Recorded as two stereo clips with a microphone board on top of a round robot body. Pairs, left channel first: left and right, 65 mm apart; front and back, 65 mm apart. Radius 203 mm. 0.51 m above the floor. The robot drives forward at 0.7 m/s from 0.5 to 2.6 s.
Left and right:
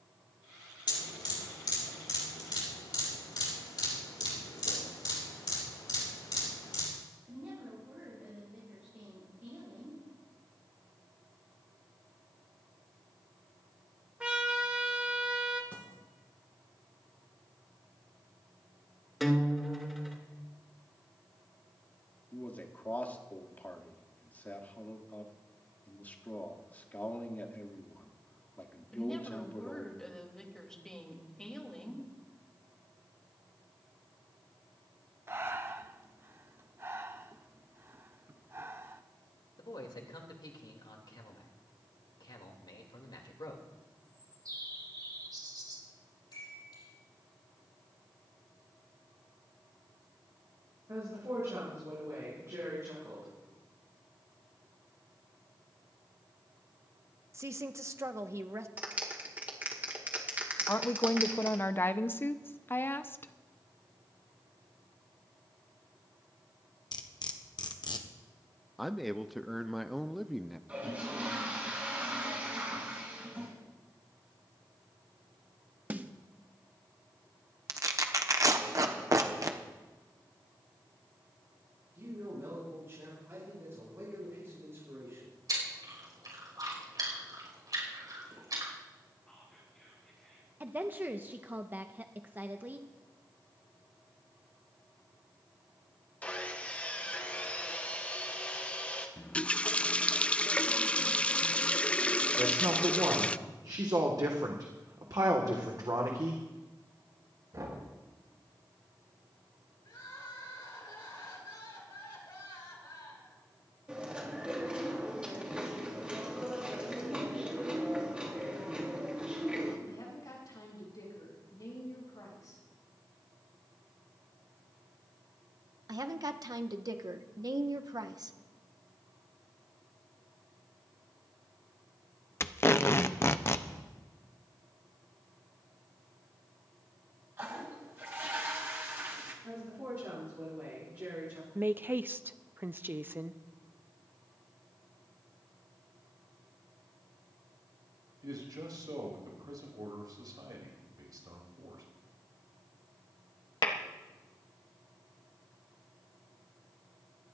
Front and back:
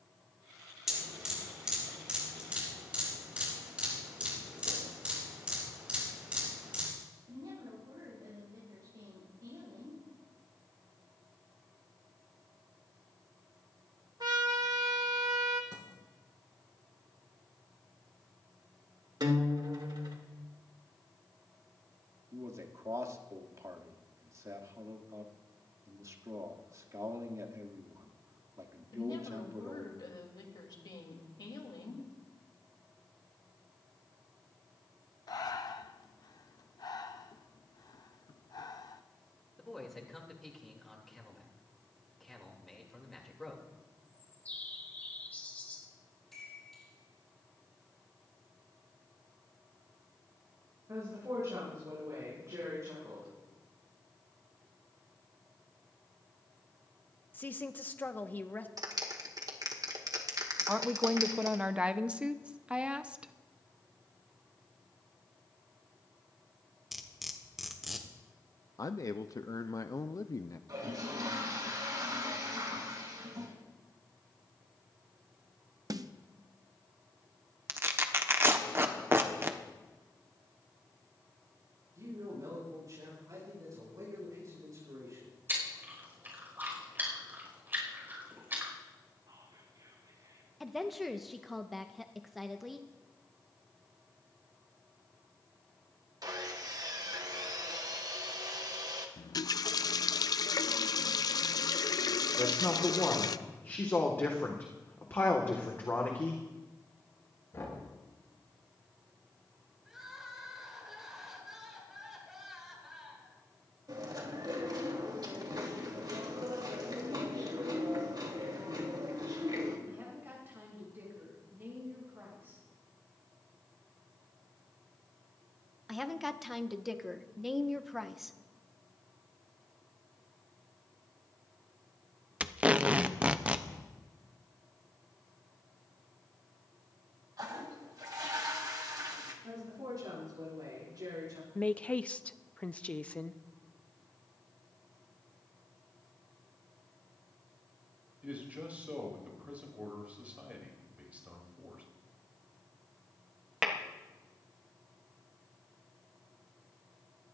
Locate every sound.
0.9 s dripping: 95° left, 6.5 m; by 6.9 s 105° left, 7 m
7.3 s a woman speaking: 150° right, 7 m
14.2 s a trumpet: 165° right, 1.8 m
15.7 s a dropped coin: 160° left, 3 m
19.2 s a guitar: straight behind, 2 m
22.3 s a man speaking: 150° left, 2 m
28.9 s a woman speaking: 10° left, 3 m
35.3 s breathing: 30° right, 0.7 m
39.6 s a man speaking: 85° left, 2.5 m
44.0 s a bird: 65° right, 2 m
46.3 s a chime: 85° left, 7.5 m
50.9 s a woman speaking: 135° right, 6.5 m
57.3 s a woman speaking: 55° right, 1.4 m
58.8 s a clap: 155° right, 2 m
60.7 s a woman speaking: 115° left, 1.0 m
66.9 s cutlery clinking: 90° left, 1.3 m
68.8 s a man speaking: straight ahead, 0.8 m
70.7 s a toilet flushing: 155° right, 5 m
75.9 s a snare drum: 155° right, 0.9 m
77.7 s tearing paper: 125° right, 1.3 m
82.0 s a man speaking: 145° right, 8.5 m
85.5 s chewing: 120° right, 5.5 m
89.3 s whispering: 175° left, 7.5 m
90.6 s a woman speaking: 95° right, 1.2 m
96.2 s sawing: 160° left, 1.6 m
99.2 s a running tap: 15° left, 0.5 m
102.4 s a man speaking: 60° right, 1.8 m
107.5 s knocking: 50° right, 9 m
109.8 s crying: 95° left, 4 m
113.9 s chewing: 165° right, 3 m
119.9 s a woman speaking: 120° left, 7 m
125.9 s a woman speaking: 95° right, 1.4 m
132.4 s tape being pulled: 120° left, 0.9 m
137.4 s a toilet flushing: 150° right, 2 m
139.4 s a woman speaking: 145° right, 9.5 m
141.6 s a woman speaking: 55° right, 0.8 m
148.2 s a man speaking: 110° right, 5 m
153.6 s tapping: 100° left, 2.0 m